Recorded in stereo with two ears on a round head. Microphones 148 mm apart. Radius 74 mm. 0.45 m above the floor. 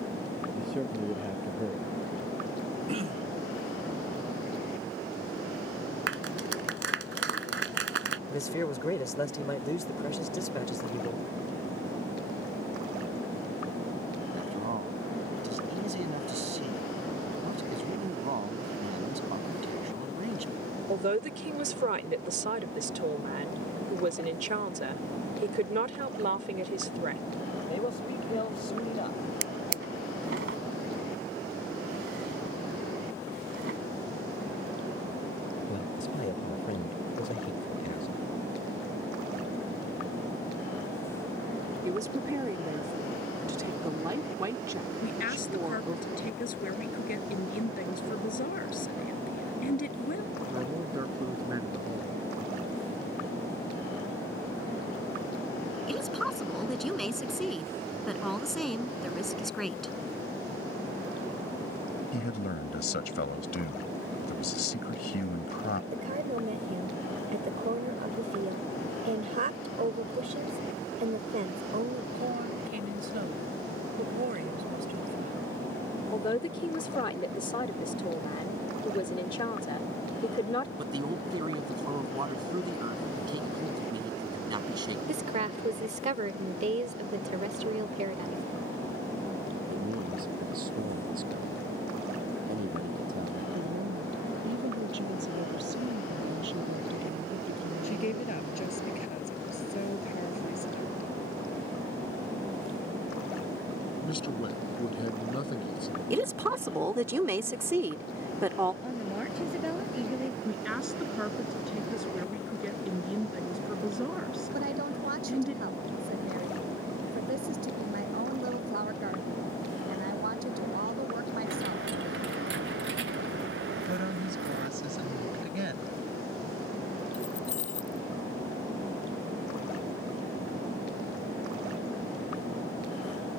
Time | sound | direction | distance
0.5 | a man speaking | centre (ahead or behind) | ?
2.9 | throat clearing | 35° right (ahead or behind) | ?
6.1 | a clap | 80° right | ?
8.3 | a man speaking | 20° left (ahead or behind) | ?
14.3 | a man speaking | 45° right (ahead or behind) | ?
20.9 | a man speaking | 45° right (ahead or behind) | ?
27.7 | a man speaking | 35° left (ahead or behind) | ?
29.4 | a drawer | 70° right (ahead or behind) | ?
35.7 | a man speaking | 45° left (ahead or behind) | ?
41.8 | a woman speaking | 20° right (ahead or behind) | ?
45.0 | a woman speaking | 60° left (ahead or behind) | ?
50.5 | a man speaking | 25° right (ahead or behind) | ?
55.9 | a woman speaking | centre (ahead or behind) | ?
62.1 | a man speaking | 65° left (ahead or behind) | ?
65.9 | a woman speaking | 45° right (ahead or behind) | ?
72.1 | a woman speaking | 60° right (ahead or behind) | ?
76.1 | a man speaking | 30° left (ahead or behind) | ?
80.8 | a man speaking | 30° right (ahead or behind) | ?
85.1 | a woman speaking | 45° right (ahead or behind) | ?
89.7 | a man speaking | 55° right (ahead or behind) | ?
93.5 | a woman speaking | 80° right | ?
97.8 | a woman speaking | 45° left (ahead or behind) | ?
104.0 | a man speaking | 30° left (ahead or behind) | ?
106.1 | a woman speaking | 15° right (ahead or behind) | ?
108.8 | a woman speaking | 5° right (ahead or behind) | ?
110.5 | a woman speaking | 5° right (ahead or behind) | ?
114.5 | a woman speaking | 55° right (ahead or behind) | ?
121.5 | a dropped coin | 70° right (ahead or behind) | ?
123.7 | a woman speaking | 70° right (ahead or behind) | ?
127.1 | keys jangling | 45° left (ahead or behind) | ?